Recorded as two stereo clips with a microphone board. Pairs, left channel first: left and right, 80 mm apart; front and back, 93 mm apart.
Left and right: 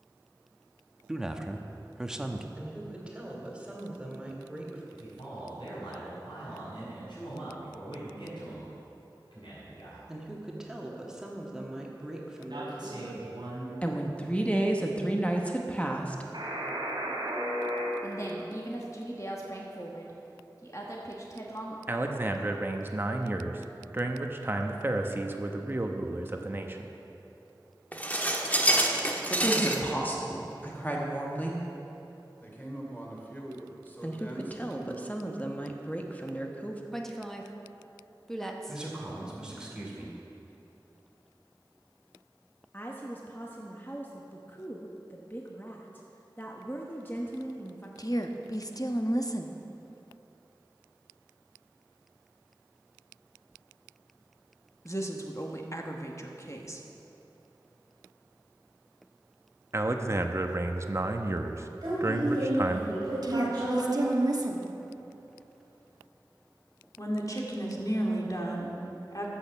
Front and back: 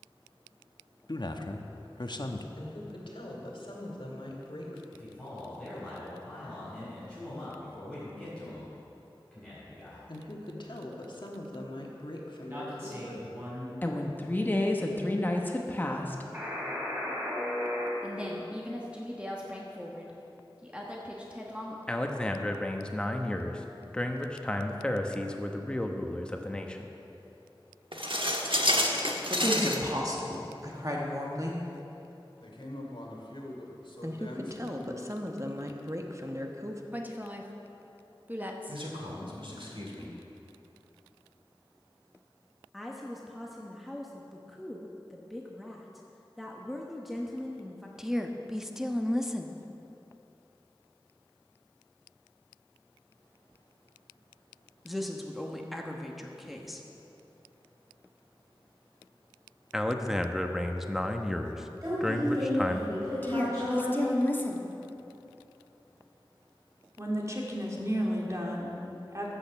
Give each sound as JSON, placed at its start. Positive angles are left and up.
{"t": 1.1, "sound": "a man speaking", "azimuth_deg": -10, "distance_m": 0.8}
{"t": 2.5, "sound": "a woman speaking", "azimuth_deg": -15, "distance_m": 2.0}
{"t": 4.9, "sound": "a man speaking", "azimuth_deg": 80, "distance_m": 4.5}
{"t": 10.1, "sound": "a woman speaking", "azimuth_deg": -10, "distance_m": 1.4}
{"t": 12.5, "sound": "a man speaking", "azimuth_deg": -120, "distance_m": 5.0}
{"t": 13.8, "sound": "a woman speaking", "azimuth_deg": 35, "distance_m": 0.9}
{"t": 16.3, "sound": "a buzzer", "azimuth_deg": -115, "distance_m": 2.5}
{"t": 18.0, "sound": "a woman speaking", "azimuth_deg": 110, "distance_m": 1.1}
{"t": 21.9, "sound": "a man speaking", "azimuth_deg": -70, "distance_m": 0.8}
{"t": 27.9, "sound": "dishes clattering", "azimuth_deg": 160, "distance_m": 1.0}
{"t": 29.3, "sound": "a woman speaking", "azimuth_deg": 150, "distance_m": 1.3}
{"t": 32.4, "sound": "a man speaking", "azimuth_deg": 25, "distance_m": 2.0}
{"t": 34.0, "sound": "a woman speaking", "azimuth_deg": 150, "distance_m": 0.8}
{"t": 36.9, "sound": "a woman speaking", "azimuth_deg": 165, "distance_m": 1.0}
{"t": 38.7, "sound": "a man speaking", "azimuth_deg": -170, "distance_m": 2.5}
{"t": 42.7, "sound": "a woman speaking", "azimuth_deg": 95, "distance_m": 1.0}
{"t": 48.0, "sound": "a woman speaking", "azimuth_deg": 95, "distance_m": 0.8}
{"t": 54.9, "sound": "a woman speaking", "azimuth_deg": 90, "distance_m": 1.1}
{"t": 59.7, "sound": "a man speaking", "azimuth_deg": -100, "distance_m": 0.7}
{"t": 61.8, "sound": "a woman speaking", "azimuth_deg": -125, "distance_m": 4.0}
{"t": 63.2, "sound": "a woman speaking", "azimuth_deg": -65, "distance_m": 1.2}
{"t": 67.0, "sound": "a woman speaking", "azimuth_deg": 130, "distance_m": 1.9}